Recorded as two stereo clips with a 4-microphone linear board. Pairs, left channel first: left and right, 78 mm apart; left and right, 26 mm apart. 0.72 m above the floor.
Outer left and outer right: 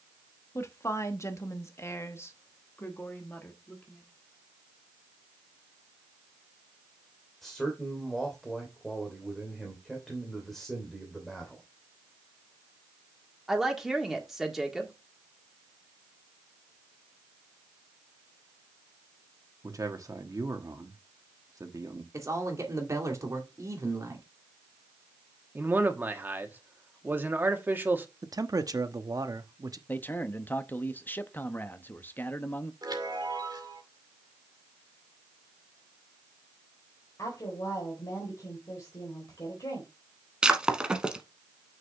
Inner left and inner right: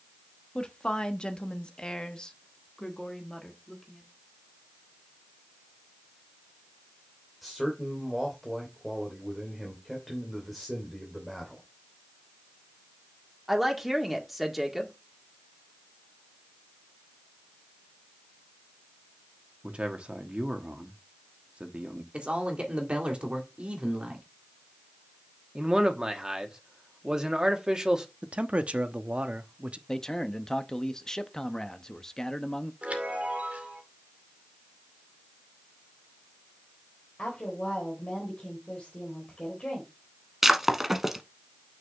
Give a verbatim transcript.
"What fine gentlemen's airs!" Grigory muttered, looking at him. A certain moth-like quality within him kept him in the vicinity of the battle. "I like hearing it," said Jacob. "Whichever side you are on," said the young. "It's all in getting the bellers to work even like." In one of my hives was an artificial the temperature of the water, which they turned and talked to Leif's ship comrades who were scattered among. After a while, the man became thirsty and went to get a drink.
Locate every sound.
0.6 s a woman speaking: 35° left (ahead or behind), 1.3 m; by 4.0 s 15° left (ahead or behind), 1.8 m
7.4 s a man speaking: centre (ahead or behind), 2.5 m
13.5 s a woman speaking: centre (ahead or behind), 1.7 m
19.6 s a man speaking: 45° right (ahead or behind), 1.5 m
22.1 s a man speaking: 45° right (ahead or behind), 2.5 m
25.6 s a man speaking: 25° right (ahead or behind), 1.5 m
28.2 s a man speaking: 50° right (ahead or behind), 0.9 m
29.9 s a man speaking: 25° left (ahead or behind), 0.7 m
32.8 s a chime: 60° right (ahead or behind), 2 m
37.2 s a woman speaking: 40° left (ahead or behind), 3.5 m
40.4 s breaking glass: 10° right (ahead or behind), 0.9 m